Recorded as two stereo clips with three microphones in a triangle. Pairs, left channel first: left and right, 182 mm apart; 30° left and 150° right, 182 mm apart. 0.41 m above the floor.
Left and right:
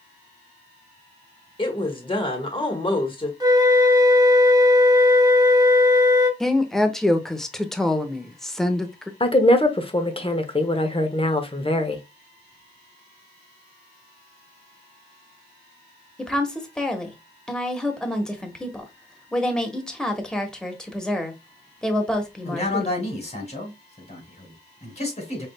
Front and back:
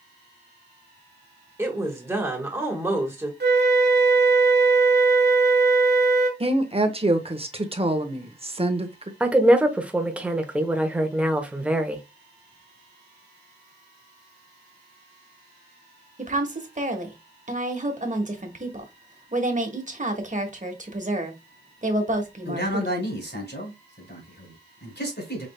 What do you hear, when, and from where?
1.6 s a woman speaking: 140° left, 1.4 m
3.4 s a flute: 155° right, 1.2 m
6.4 s a woman speaking: 175° left, 0.9 m
9.2 s a woman speaking: 130° left, 1.0 m
16.2 s a woman speaking: 175° left, 1.3 m
22.4 s a man speaking: 40° left, 3 m